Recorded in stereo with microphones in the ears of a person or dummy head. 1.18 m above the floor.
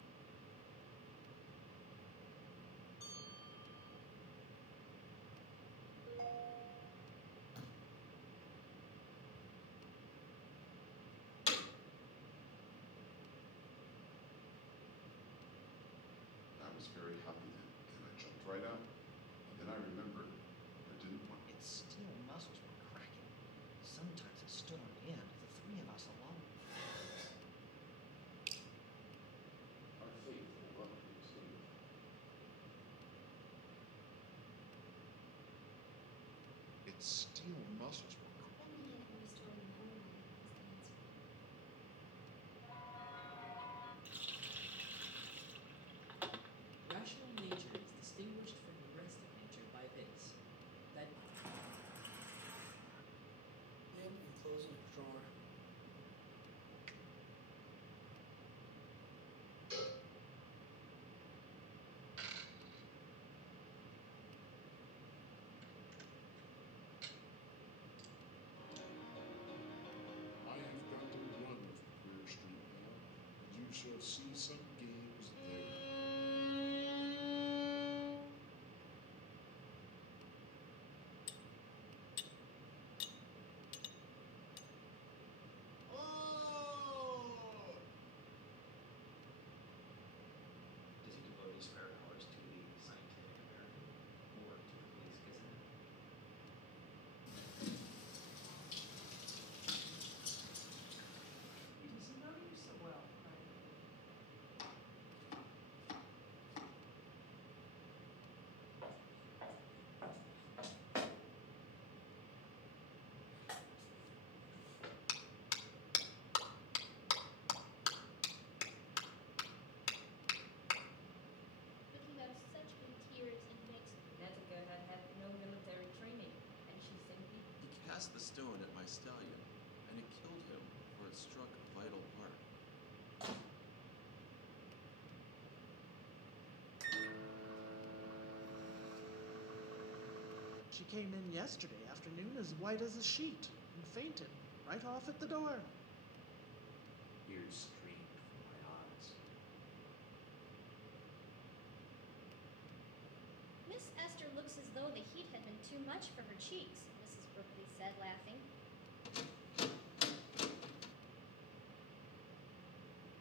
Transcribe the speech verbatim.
I was very happy then, and I jumped right out. And then I remembered I didn't want... Its steel muscles were cracking. Sometimes it stood on end, the three of us alone. Our faith will run continue. Its steel muscles were cracking. Only if we restore the memory is the answer. Rational nature is distinguished from the rest of nature by this, that in and closing a drawer. I have got to run with Queer Street now. You shall see some games there. Spare dollars to the Scientific American or to the Police Gazette. He doesn't know you so well, right? Netica had had no military training, and she simply... He cast the stone at my stallion, and it killed him, for it struck a vital part. She came in yesterday afternoon as white as a sheet, and fainted, right off at the door. Tears streamed from my eyes. Miss Esther looks as though the heat had been too much for her cheeks, Missus Brookley said, laughing.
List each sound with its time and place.
3.0 s a bell: 10° left (ahead or behind), 5.5 m
6.1 s a ringtone: 55° right (ahead or behind), 2.5 m
7.5 s a thud: 35° right (ahead or behind), 7 m
11.5 s hammering: 30° left (ahead or behind), 3.5 m
16.5 s a man speaking: centre (ahead or behind), 6 m
21.5 s a man speaking: centre (ahead or behind), 1.4 m
26.6 s dishes clattering: 30° right (ahead or behind), 6 m
28.5 s dripping: 40° right (ahead or behind), 2.5 m
30.0 s a man speaking: 10° left (ahead or behind), 3.5 m
36.9 s a man speaking: 45° right (ahead or behind), 1.0 m
38.6 s a woman speaking: 20° left (ahead or behind), 3.5 m
42.6 s a bell: 15° left (ahead or behind), 1.3 m
44.0 s a running tap: 5° right (ahead or behind), 0.6 m
46.9 s a man speaking: 45° right (ahead or behind), 1.2 m
51.2 s keys jangling: 20° right (ahead or behind), 0.6 m
53.9 s a drawer: 80° right, 1.0 m
56.9 s a finger snap: 35° right (ahead or behind), 1.3 m
59.7 s a cowbell: 30° right (ahead or behind), 6 m
62.2 s a dropped coin: 70° right (ahead or behind), 1.5 m
68.5 s a piano: 30° left (ahead or behind), 3.5 m
70.5 s a man speaking: 45° left (ahead or behind), 1.6 m
75.4 s a violin: 40° left (ahead or behind), 2.5 m
81.3 s cutlery clinking: 60° left (ahead or behind), 0.9 m
85.9 s a shout: 45° right (ahead or behind), 2 m
91.0 s a man speaking: centre (ahead or behind), 8 m
97.3 s running footsteps: 50° left (ahead or behind), 3 m; by 101.7 s 10° left (ahead or behind), 3 m
101.8 s a woman speaking: 20° right (ahead or behind), 7 m
104.6 s chopping: 35° left (ahead or behind), 2.5 m
108.8 s footsteps: 30° right (ahead or behind), 7 m; by 114.9 s centre (ahead or behind), 7 m
115.1 s a clap: 85° left, 1.8 m
121.9 s a woman speaking: 40° left (ahead or behind), 3 m
124.0 s a woman speaking: 10° right (ahead or behind), 4 m
127.6 s a man speaking: 80° left, 1.3 m
133.2 s a gunshot: 30° right (ahead or behind), 1.2 m
136.8 s a microwave: 70° right (ahead or behind), 0.9 m
140.7 s a woman speaking: 15° right (ahead or behind), 0.6 m
147.3 s a man speaking: 40° left (ahead or behind), 3 m
153.7 s a woman speaking: 40° right (ahead or behind), 1.1 m
159.1 s a rattle: 35° left (ahead or behind), 0.8 m